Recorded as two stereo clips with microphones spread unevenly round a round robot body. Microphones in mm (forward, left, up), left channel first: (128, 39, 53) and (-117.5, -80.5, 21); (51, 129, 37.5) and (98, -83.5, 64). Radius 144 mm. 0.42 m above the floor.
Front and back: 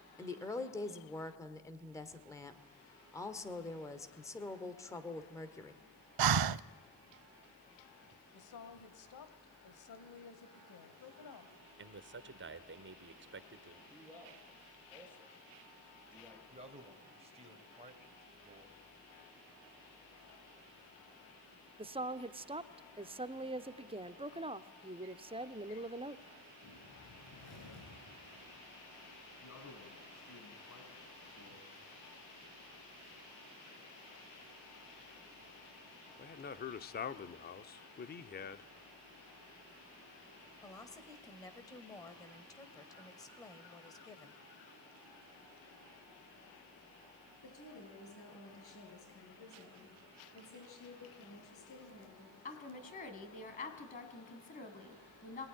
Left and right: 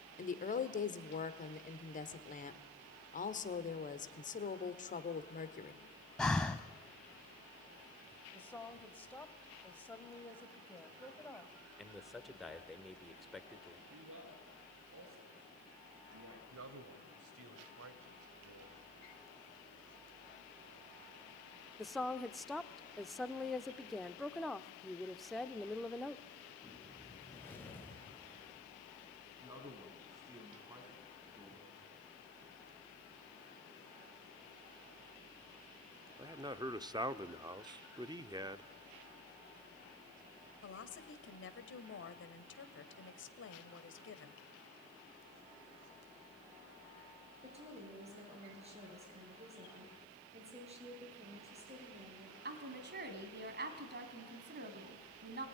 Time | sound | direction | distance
0.2 | a woman speaking | 110° left | 1.6 m
6.2 | breathing | 170° right | 0.5 m
8.3 | a woman speaking | 25° left | 2.5 m
11.8 | a man speaking | 175° right | 1.3 m
13.9 | a man speaking | 55° right | 6 m
16.5 | a man speaking | 90° right | 2.0 m
21.8 | a woman speaking | straight behind | 0.8 m
26.6 | a whoosh | 20° left | 3.5 m
29.4 | a man speaking | 5° right | 3.5 m
36.2 | a man speaking | 10° right | 0.8 m
40.6 | a woman speaking | 105° left | 2.0 m
47.4 | a woman speaking | 15° right | 9.5 m
52.5 | a woman speaking | 35° right | 3.5 m